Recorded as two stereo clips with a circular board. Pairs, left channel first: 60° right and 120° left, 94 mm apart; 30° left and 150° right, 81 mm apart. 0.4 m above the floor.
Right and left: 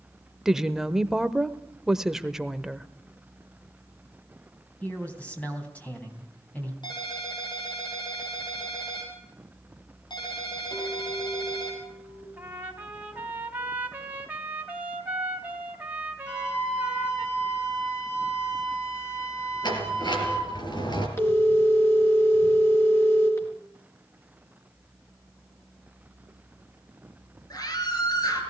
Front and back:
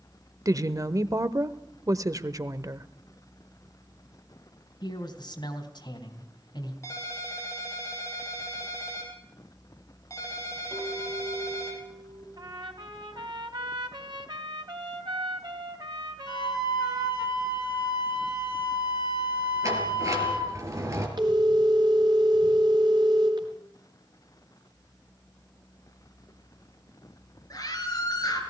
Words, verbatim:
"Did you know me, Barbara?" was his rejoinder. Here was the smell of tanning, and he...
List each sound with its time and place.
0.5 s a woman speaking: 155° right, 1.0 m
4.8 s a man speaking: 15° left, 3 m
6.8 s a ringtone: 25° right, 5 m
10.7 s a clink: 95° right, 7.5 m
12.4 s a trumpet: 170° right, 3.5 m
16.3 s a flute: straight ahead, 8 m
19.6 s a sliding door: 100° right, 4 m
21.2 s a phone ringing: 120° right, 4.5 m
27.5 s a scream: 15° right, 6.5 m